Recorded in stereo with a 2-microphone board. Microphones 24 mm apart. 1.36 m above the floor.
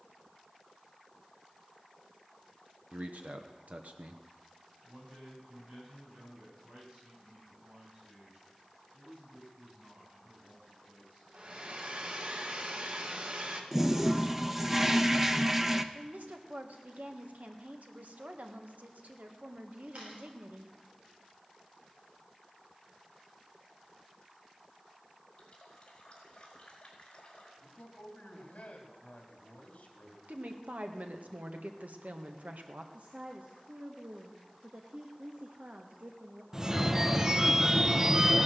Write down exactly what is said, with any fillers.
He reached out and touched me. One day, when Benjamin found that fright sent beneath the flying stage, it was as if it was not in his lawful place. When Mister Forbes began his campaign to restore the homesteads to their former beauty and dignity, "Just look over your head," cried a voice. "Give me five minutes more to get this film in fresh water." The sky was clear blue, with a few fleecy clouds drifting.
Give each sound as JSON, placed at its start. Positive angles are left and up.
{"t": 2.9, "sound": "a man speaking", "side_deg": -70, "distance_m": 1.0}
{"t": 4.8, "sound": "a man speaking", "side_deg": -45, "distance_m": 9.5}
{"t": 11.3, "sound": "a hair dryer", "side_deg": -50, "distance_m": 1.7}
{"t": 13.7, "sound": "a toilet flushing", "side_deg": -15, "distance_m": 0.8}
{"t": 15.9, "sound": "a woman speaking", "side_deg": -75, "distance_m": 1.8}
{"t": 19.9, "sound": "a camera shutter", "side_deg": -55, "distance_m": 6.0}
{"t": 25.4, "sound": "a running tap", "side_deg": 35, "distance_m": 4.0}
{"t": 27.6, "sound": "a man speaking", "side_deg": 55, "distance_m": 3.5}
{"t": 30.3, "sound": "a woman speaking", "side_deg": -80, "distance_m": 1.6}
{"t": 32.9, "sound": "a woman speaking", "side_deg": -65, "distance_m": 1.6}
{"t": 36.5, "sound": "a phone ringing", "side_deg": -20, "distance_m": 0.6}